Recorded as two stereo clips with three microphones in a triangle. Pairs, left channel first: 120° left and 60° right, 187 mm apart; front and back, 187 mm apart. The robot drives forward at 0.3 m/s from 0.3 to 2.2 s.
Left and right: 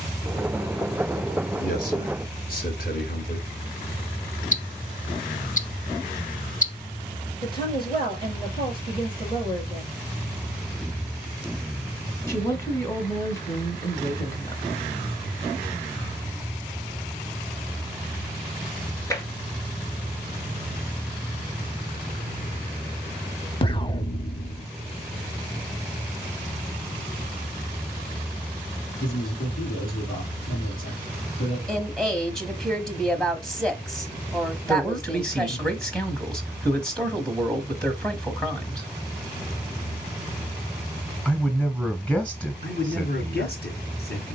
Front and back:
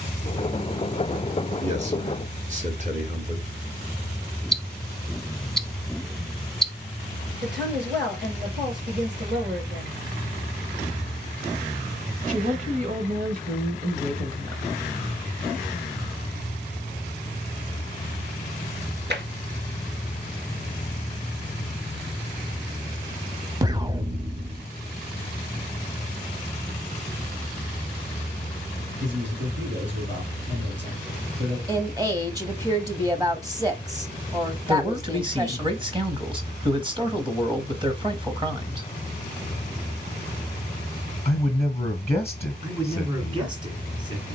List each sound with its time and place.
1.6 s a man speaking: 135° left, 1.9 m; by 3.5 s 140° left, 2 m
4.5 s ticking: 85° left, 0.7 m
7.4 s a woman speaking: 175° right, 3 m
12.3 s a woman speaking: 170° right, 1.4 m
19.1 s tapping: 170° right, 1.1 m
23.6 s an explosion: 140° left, 0.6 m
29.0 s a man speaking: straight behind, 3.5 m
31.7 s a woman speaking: 155° right, 1.0 m
34.7 s a man speaking: 155° right, 1.0 m
41.2 s a man speaking: 50° left, 1.1 m
42.6 s a man speaking: 120° left, 2 m